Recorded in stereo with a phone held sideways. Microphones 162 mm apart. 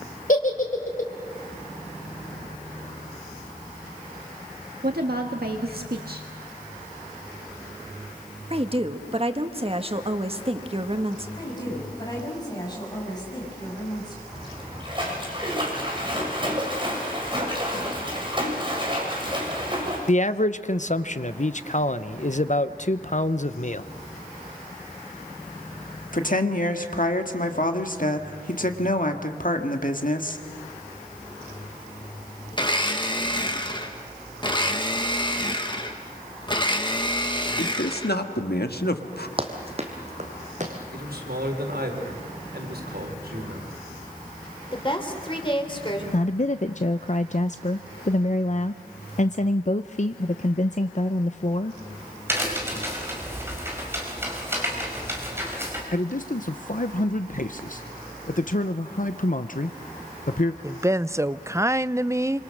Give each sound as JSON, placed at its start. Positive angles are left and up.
{"t": 0.3, "sound": "a giggle", "side_deg": 55, "distance_m": 3.0}
{"t": 4.8, "sound": "a woman speaking", "side_deg": -75, "distance_m": 1.5}
{"t": 8.5, "sound": "a woman speaking", "side_deg": -35, "distance_m": 1.5}
{"t": 11.4, "sound": "a woman speaking", "side_deg": 25, "distance_m": 7.0}
{"t": 14.3, "sound": "a splash", "side_deg": -30, "distance_m": 6.5}
{"t": 20.1, "sound": "a man speaking", "side_deg": 50, "distance_m": 0.8}
{"t": 26.1, "sound": "a woman speaking", "side_deg": 60, "distance_m": 1.8}
{"t": 32.5, "sound": "a blender", "side_deg": 30, "distance_m": 1.6}
{"t": 37.6, "sound": "a man speaking", "side_deg": 85, "distance_m": 1.6}
{"t": 39.4, "sound": "running footsteps", "side_deg": -35, "distance_m": 2.5}
{"t": 40.9, "sound": "a man speaking", "side_deg": -80, "distance_m": 4.0}
{"t": 44.7, "sound": "a woman speaking", "side_deg": 30, "distance_m": 3.5}
{"t": 46.1, "sound": "a woman speaking", "side_deg": 50, "distance_m": 0.6}
{"t": 52.3, "sound": "a crack", "side_deg": -15, "distance_m": 5.0}
{"t": 55.9, "sound": "a man speaking", "side_deg": 55, "distance_m": 0.8}
{"t": 60.6, "sound": "a woman speaking", "side_deg": -20, "distance_m": 0.5}